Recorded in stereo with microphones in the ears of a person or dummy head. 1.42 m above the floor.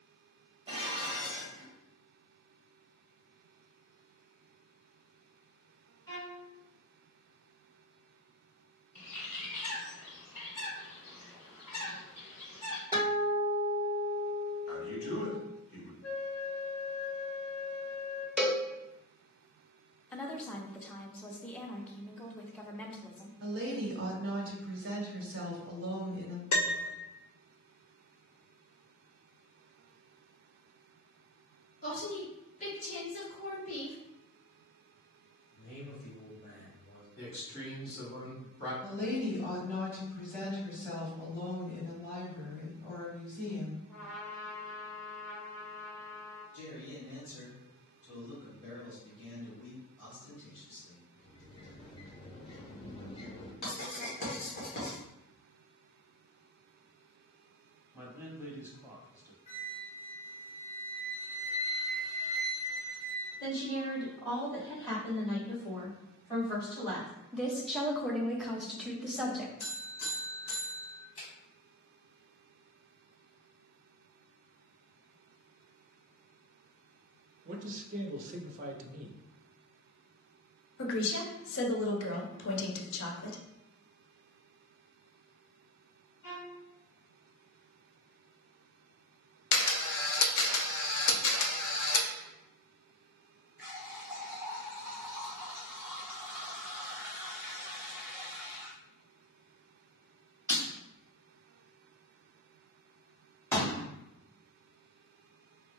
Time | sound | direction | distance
0.7 | dishes clattering | 25° right (ahead or behind) | 1.0 m
6.1 | a violin | 20° left (ahead or behind) | 1.7 m
8.9 | a bird | 5° left (ahead or behind) | 1.0 m
12.9 | a guitar | 15° left (ahead or behind) | 1.2 m
14.7 | a man speaking | 55° left (ahead or behind) | 1.4 m
16.0 | a flute | 50° left (ahead or behind) | 0.9 m
18.4 | a cowbell | 5° right (ahead or behind) | 0.7 m
20.1 | a woman speaking | 5° left (ahead or behind) | 0.5 m
23.4 | a woman speaking | 75° right (ahead or behind) | 0.9 m
26.5 | a piano | 80° left | 0.9 m
31.8 | a woman speaking | 40° left (ahead or behind) | 1.3 m
35.5 | a man speaking | 50° left (ahead or behind) | 1.9 m
37.2 | a man speaking | 35° left (ahead or behind) | 1.8 m
38.8 | a woman speaking | 15° left (ahead or behind) | 1.8 m
43.9 | a trumpet | 5° left (ahead or behind) | 1.9 m
46.5 | a man speaking | 15° left (ahead or behind) | 1.8 m
51.2 | a sliding door | 30° left (ahead or behind) | 0.6 m
53.6 | writing | 50° left (ahead or behind) | 1.3 m
57.9 | a man speaking | 10° right (ahead or behind) | 0.7 m
59.5 | a flute | 35° left (ahead or behind) | 1.1 m
63.4 | a woman speaking | 20° left (ahead or behind) | 2.0 m
67.3 | a woman speaking | 5° right (ahead or behind) | 0.6 m
69.6 | a buzzer | 60° left (ahead or behind) | 1.3 m
71.2 | a finger snap | 40° left (ahead or behind) | 1.5 m
77.5 | a man speaking | 45° right (ahead or behind) | 0.6 m
80.8 | a woman speaking | 70° left (ahead or behind) | 0.8 m
86.2 | a violin | 55° left (ahead or behind) | 1.3 m
89.5 | a camera shutter | 75° left (ahead or behind) | 0.5 m
93.6 | a running tap | 10° right (ahead or behind) | 0.8 m
100.5 | breaking glass | 15° right (ahead or behind) | 1.0 m
103.5 | a pop | 15° left (ahead or behind) | 1.0 m